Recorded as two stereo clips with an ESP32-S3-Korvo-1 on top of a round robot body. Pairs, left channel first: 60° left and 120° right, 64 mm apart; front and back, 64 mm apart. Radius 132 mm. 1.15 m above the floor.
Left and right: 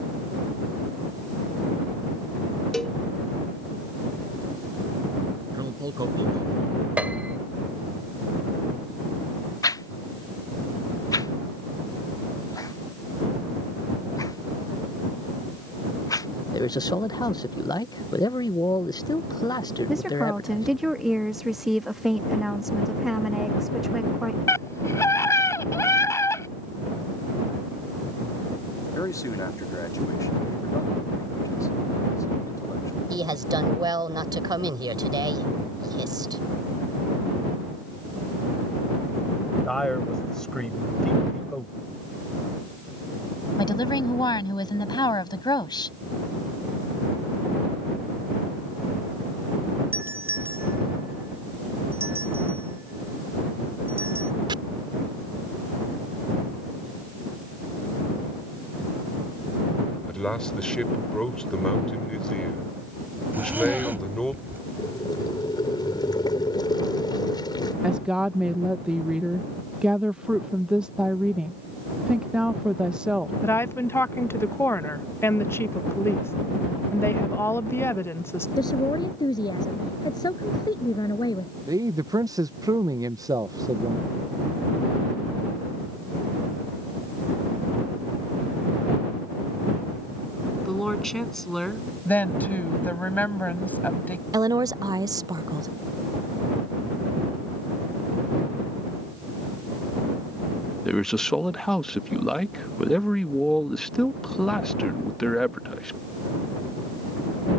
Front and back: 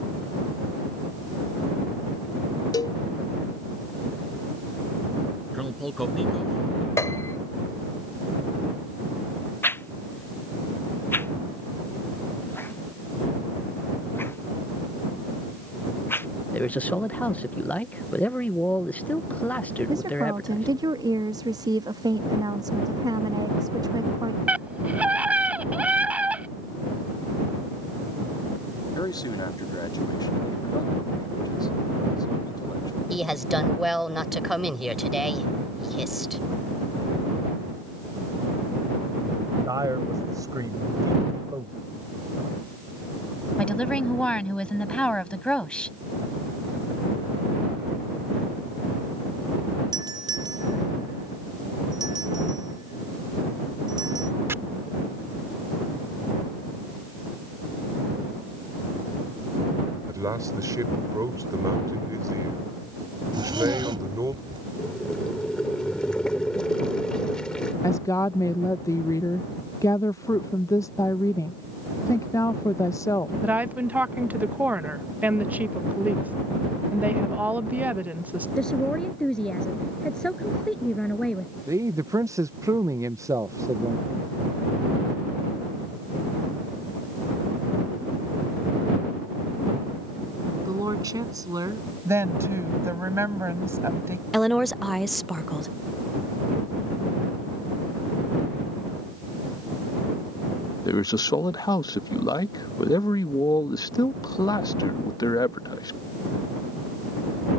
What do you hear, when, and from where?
2.7 s a cowbell: 25° right
5.5 s a man speaking: 90° right
7.0 s a piano: 45° right
9.6 s a whoosh: 50° left
16.5 s a man speaking: 70° left
19.9 s a woman speaking: 155° left
24.5 s a scream: 110° left
28.9 s a man speaking: 20° left
33.1 s a woman speaking: 90° right
39.6 s a man speaking: 145° left
43.6 s a woman speaking: 75° left
49.9 s a doorbell: 175° right
54.5 s chopping: 125° right
60.1 s a man speaking: 140° left
63.3 s a zipper: 175° left
64.8 s boiling: 80° left
67.8 s a woman speaking: 40° right
73.4 s a woman speaking: 115° left
78.6 s a woman speaking: 80° left
81.7 s a man speaking: 145° right
90.7 s a woman speaking: 145° left
92.0 s a woman speaking: 125° left
94.3 s a woman speaking: 90° right
100.8 s a man speaking: 25° right